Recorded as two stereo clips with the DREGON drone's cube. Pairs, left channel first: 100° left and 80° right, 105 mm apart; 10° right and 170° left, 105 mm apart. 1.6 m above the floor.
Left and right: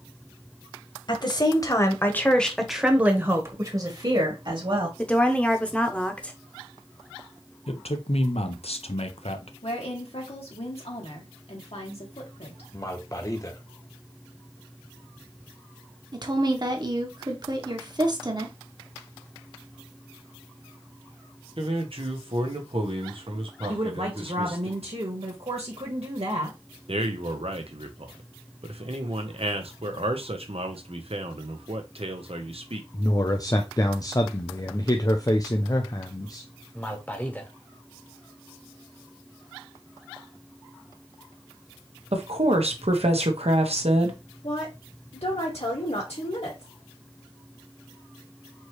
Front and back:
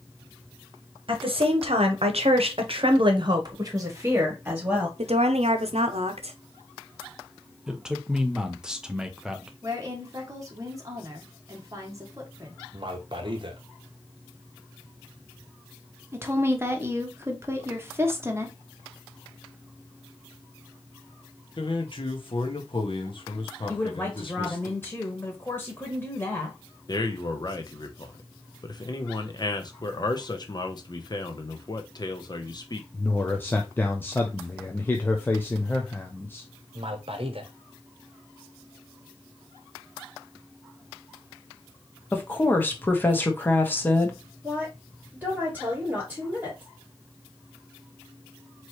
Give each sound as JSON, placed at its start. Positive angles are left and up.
{"t": 1.1, "sound": "a woman speaking", "azimuth_deg": 140, "distance_m": 1.2}
{"t": 5.0, "sound": "a woman speaking", "azimuth_deg": 180, "distance_m": 0.8}
{"t": 7.7, "sound": "a man speaking", "azimuth_deg": 85, "distance_m": 0.8}
{"t": 9.6, "sound": "a woman speaking", "azimuth_deg": 110, "distance_m": 1.3}
{"t": 12.7, "sound": "a man speaking", "azimuth_deg": 150, "distance_m": 0.9}
{"t": 16.1, "sound": "a woman speaking", "azimuth_deg": -125, "distance_m": 1.0}
{"t": 21.6, "sound": "a man speaking", "azimuth_deg": -50, "distance_m": 1.1}
{"t": 23.7, "sound": "a woman speaking", "azimuth_deg": -75, "distance_m": 1.5}
{"t": 26.9, "sound": "a man speaking", "azimuth_deg": -60, "distance_m": 0.9}
{"t": 32.9, "sound": "a man speaking", "azimuth_deg": 50, "distance_m": 0.5}
{"t": 36.8, "sound": "a man speaking", "azimuth_deg": 170, "distance_m": 0.9}
{"t": 42.1, "sound": "a woman speaking", "azimuth_deg": -85, "distance_m": 1.0}
{"t": 44.4, "sound": "a woman speaking", "azimuth_deg": 100, "distance_m": 2.5}